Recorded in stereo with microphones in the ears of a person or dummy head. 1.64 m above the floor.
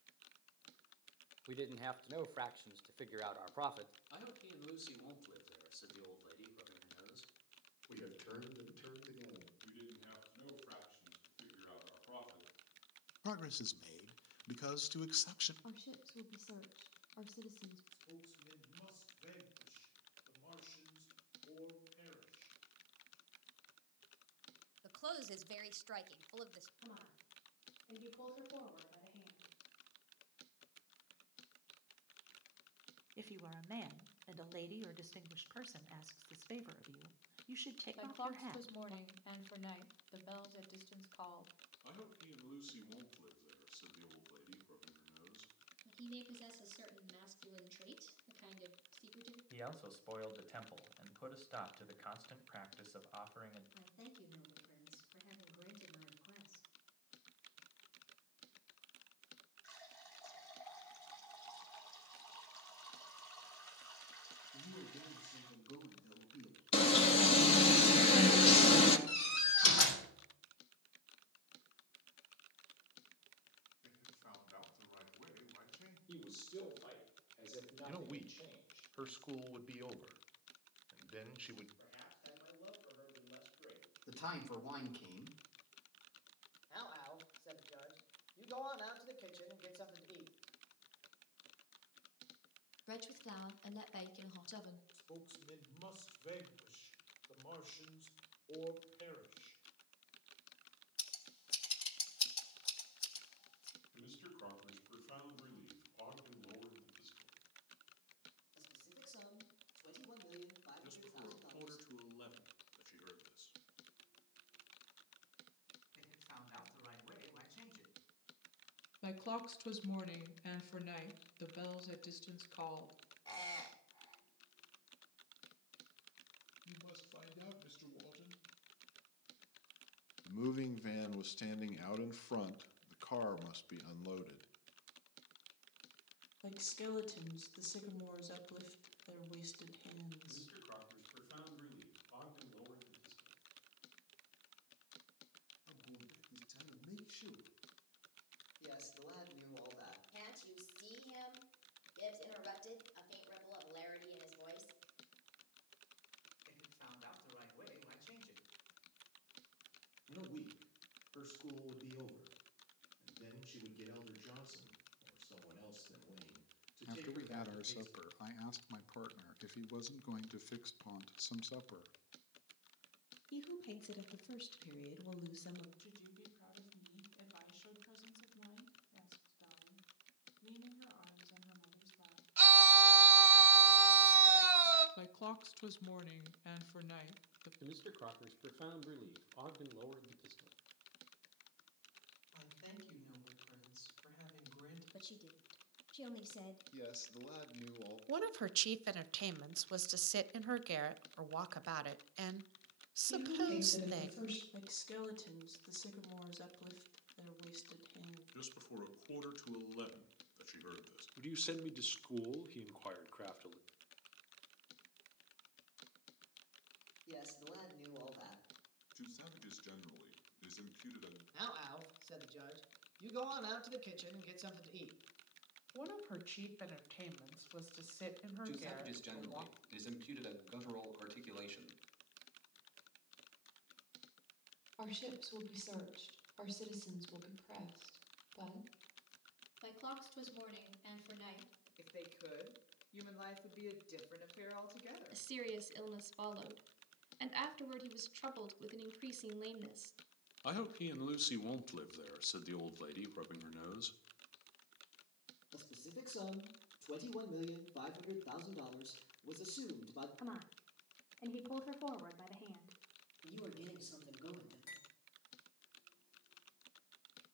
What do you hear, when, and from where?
1.5 s a man speaking: 25° right (ahead or behind), 0.5 m
4.1 s a man speaking: 65° left (ahead or behind), 4.5 m
7.9 s a man speaking: 85° left, 7 m
9.6 s a man speaking: 70° left (ahead or behind), 8 m
13.2 s a man speaking: 55° left (ahead or behind), 0.6 m
15.6 s a woman speaking: 80° left, 0.9 m
17.9 s a man speaking: 55° left (ahead or behind), 7.5 m
24.8 s a woman speaking: 70° right (ahead or behind), 0.5 m
26.8 s a woman speaking: 60° left (ahead or behind), 8.5 m
33.2 s a woman speaking: 10° right (ahead or behind), 0.6 m
38.0 s a woman speaking: 30° left (ahead or behind), 1.0 m
41.8 s a man speaking: 70° left (ahead or behind), 3 m
45.9 s a woman speaking: 20° right (ahead or behind), 2.5 m
49.5 s a man speaking: 5° left (ahead or behind), 1.6 m
53.7 s a woman speaking: 85° left, 4.5 m
59.6 s a running tap: 15° left (ahead or behind), 2.5 m
64.5 s a man speaking: 60° left (ahead or behind), 3 m
66.7 s an alarm: 35° left (ahead or behind), 1.3 m
69.1 s a door slam: 70° left (ahead or behind), 3.5 m
73.8 s a man speaking: 80° left, 4 m
76.1 s a man speaking: 35° left (ahead or behind), 4.5 m
77.8 s a man speaking: 5° right (ahead or behind), 0.9 m
81.8 s a man speaking: 55° left (ahead or behind), 8.5 m
84.1 s a man speaking: 65° left (ahead or behind), 2.5 m
86.7 s a man speaking: 20° left (ahead or behind), 2 m
92.9 s a woman speaking: 70° left (ahead or behind), 1.6 m
94.9 s a man speaking: 30° left (ahead or behind), 2.5 m
101.0 s scissors: 30° left (ahead or behind), 1.0 m
103.9 s a man speaking: 55° left (ahead or behind), 6.5 m
108.5 s a man speaking: 60° left (ahead or behind), 9 m
110.8 s a man speaking: 75° left (ahead or behind), 2.5 m
116.0 s a man speaking: 80° left, 6.5 m
119.0 s a woman speaking: 50° left (ahead or behind), 1.7 m
123.2 s a squeak: 30° left (ahead or behind), 2.5 m
126.7 s a man speaking: 60° left (ahead or behind), 1.9 m
130.2 s a man speaking: 60° left (ahead or behind), 0.7 m
136.4 s a woman speaking: 55° left (ahead or behind), 2 m
140.2 s a man speaking: 90° left, 9 m
145.7 s a man speaking: 75° left (ahead or behind), 1.8 m
148.6 s a man speaking: 75° left (ahead or behind), 4.5 m
150.1 s a woman speaking: 55° left (ahead or behind), 5 m
156.5 s a man speaking: 50° left (ahead or behind), 7.5 m
160.1 s a man speaking: 80° left, 4.5 m
166.9 s a man speaking: 65° left (ahead or behind), 0.7 m
173.3 s a woman speaking: 55° left (ahead or behind), 1.0 m
175.8 s a woman speaking: 75° left (ahead or behind), 3 m
182.4 s a scream: 10° right (ahead or behind), 1.3 m
185.0 s a woman speaking: 60° left (ahead or behind), 0.6 m
187.6 s a man speaking: 25° right (ahead or behind), 0.9 m
192.3 s a woman speaking: 45° left (ahead or behind), 6.5 m
194.9 s a woman speaking: 25° left (ahead or behind), 1.2 m
196.7 s a man speaking: 40° left (ahead or behind), 1.4 m
198.1 s a woman speaking: 75° right (ahead or behind), 0.6 m
203.1 s a woman speaking: 45° left (ahead or behind), 7 m
204.5 s a woman speaking: 65° left (ahead or behind), 2.0 m
208.3 s a man speaking: 75° left (ahead or behind), 1.5 m
211.2 s a man speaking: 10° left (ahead or behind), 1.0 m
217.1 s a man speaking: 40° left (ahead or behind), 5.5 m
218.9 s a man speaking: 70° left (ahead or behind), 1.7 m
221.3 s a man speaking: 25° right (ahead or behind), 2.0 m
225.7 s a woman speaking: 10° left (ahead or behind), 1.9 m
228.4 s a man speaking: 10° right (ahead or behind), 3 m
234.8 s a woman speaking: 5° left (ahead or behind), 4 m
239.6 s a woman speaking: 35° left (ahead or behind), 4 m
241.8 s a woman speaking: 55° left (ahead or behind), 2.0 m
245.1 s a woman speaking: 35° right (ahead or behind), 1.2 m
250.4 s a man speaking: 45° left (ahead or behind), 1.0 m
255.5 s a man speaking: 50° left (ahead or behind), 2.5 m
260.2 s a woman speaking: 15° left (ahead or behind), 1.0 m
263.2 s a man speaking: 35° left (ahead or behind), 3.5 m
264.7 s cutlery clinking: 75° left (ahead or behind), 2.5 m